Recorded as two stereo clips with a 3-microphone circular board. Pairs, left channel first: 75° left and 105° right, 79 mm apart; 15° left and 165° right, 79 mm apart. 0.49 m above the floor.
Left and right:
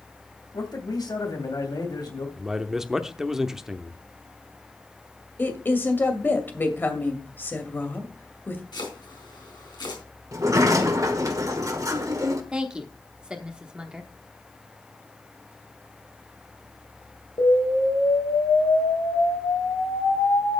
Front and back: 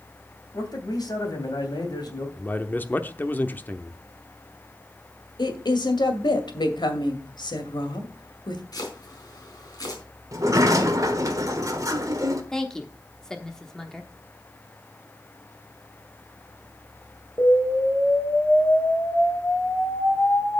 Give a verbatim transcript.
What the grease out of him, and I lay there's no... You might have missed much that was interesting. It isn't a bit becoming, said Rob, with... Thank you, said Missus Munger.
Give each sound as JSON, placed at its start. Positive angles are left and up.
{"t": 0.5, "sound": "a man speaking", "azimuth_deg": 45, "distance_m": 2.5}
{"t": 2.4, "sound": "a man speaking", "azimuth_deg": -25, "distance_m": 0.8}
{"t": 5.4, "sound": "a woman speaking", "azimuth_deg": 10, "distance_m": 2.0}
{"t": 8.7, "sound": "chopping", "azimuth_deg": 55, "distance_m": 4.0}
{"t": 10.3, "sound": "a sliding door", "azimuth_deg": -135, "distance_m": 1.3}
{"t": 12.5, "sound": "a woman speaking", "azimuth_deg": -50, "distance_m": 1.0}
{"t": 17.4, "sound": "an explosion", "azimuth_deg": 80, "distance_m": 4.0}